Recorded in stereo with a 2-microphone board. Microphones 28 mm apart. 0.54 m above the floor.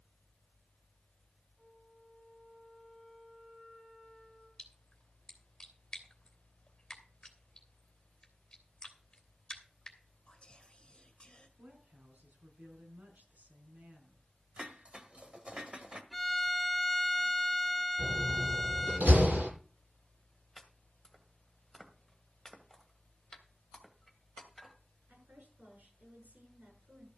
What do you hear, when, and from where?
1.6 s a flute: 15° left (ahead or behind), 4 m
4.6 s a splash: 25° left (ahead or behind), 3 m
10.3 s whispering: 40° left (ahead or behind), 2.5 m
11.6 s a woman speaking: 80° right, 4.5 m
14.6 s dishes clattering: 35° right (ahead or behind), 1.4 m
16.1 s a violin: centre (ahead or behind), 1.2 m
18.0 s a door slam: 80° right, 9 m
20.6 s chopping: 15° left (ahead or behind), 2 m
25.1 s a woman speaking: 75° right (ahead or behind), 7.5 m